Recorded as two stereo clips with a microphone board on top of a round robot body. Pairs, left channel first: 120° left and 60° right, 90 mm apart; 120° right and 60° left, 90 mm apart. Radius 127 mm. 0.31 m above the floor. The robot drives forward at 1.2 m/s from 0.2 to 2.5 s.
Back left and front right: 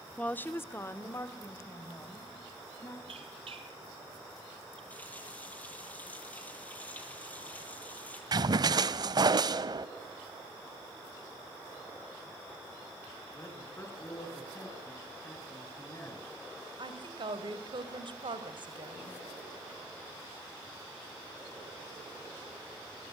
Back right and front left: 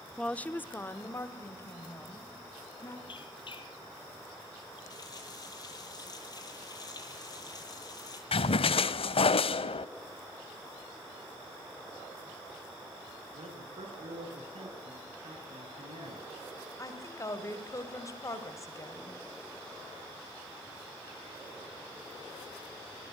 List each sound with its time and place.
0.2 s a woman speaking: 170° left, 0.8 m; by 3.0 s straight behind, 3 m
3.1 s a squeak: 85° right, 2.5 m
4.9 s a running tap: 165° right, 8.5 m
8.3 s a splash: 105° right, 0.7 m
13.3 s a man speaking: 55° left, 6 m
16.8 s a woman speaking: 70° right, 2.5 m